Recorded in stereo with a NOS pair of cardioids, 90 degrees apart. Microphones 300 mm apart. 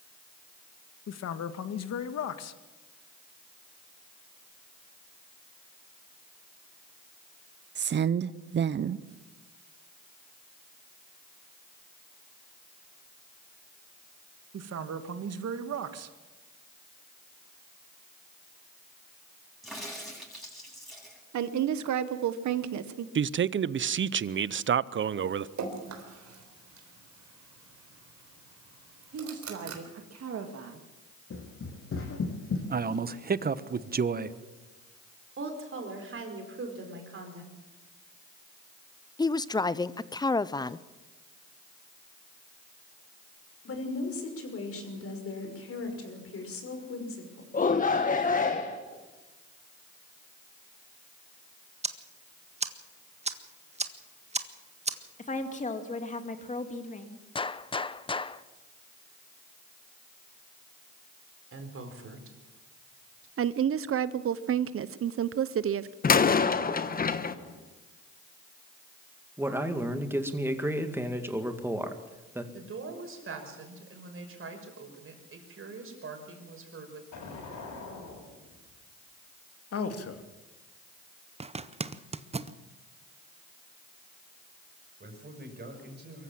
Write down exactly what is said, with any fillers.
We found her upon these very rocks. Send then. We found her upon these very rocks. An indescribable frankness. She's taken to beseeching me to stop going over the... He was driving a caravan. I almost hiccuped with joy. Old Toller highly approved of my conduct. He was driving a caravan. But in no situation does their character appear so whimsical. If I am killed, you are to have my pearl bead ring. And Beaufort. An indescribable frankness and simplicity of... What I learned gives me a great advantage over Pilar. The, the door was fastened, and when they tried to open it, a furious barking was heard with... Alta. Wherefore they got into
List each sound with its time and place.
1.1 s a man speaking: 60° left, 1.6 m
7.8 s a woman speaking: 40° right, 0.6 m
14.5 s a man speaking: 55° right, 1.7 m
19.6 s a crack: straight ahead, 9 m
21.3 s a woman speaking: 70° right, 1.4 m
23.1 s a man speaking: 40° right, 0.7 m
25.6 s dripping: 70° right, 3.5 m
29.1 s a woman speaking: 55° right, 2 m
31.3 s running footsteps: 50° left, 5 m
32.7 s a man speaking: 30° right, 1.0 m
35.4 s a woman speaking: 45° right, 4.5 m
39.2 s a woman speaking: 15° left, 0.7 m
43.6 s a woman speaking: 50° left, 6 m
47.5 s a shout: 25° left, 1.3 m
51.8 s ticking: 20° right, 1.5 m
55.2 s a woman speaking: 25° left, 2.5 m
57.4 s a gunshot: 15° left, 0.8 m
61.5 s a woman speaking: 45° right, 5 m
63.4 s a woman speaking: 45° right, 0.8 m
66.0 s a door slam: 30° left, 1.1 m
69.4 s a man speaking: 10° right, 2.5 m
72.5 s a woman speaking: 45° right, 5.5 m
77.1 s an explosion: 70° left, 9 m
79.7 s a man speaking: 55° left, 2.5 m
81.4 s a zipper: 20° right, 0.9 m
85.0 s a man speaking: 35° right, 6.5 m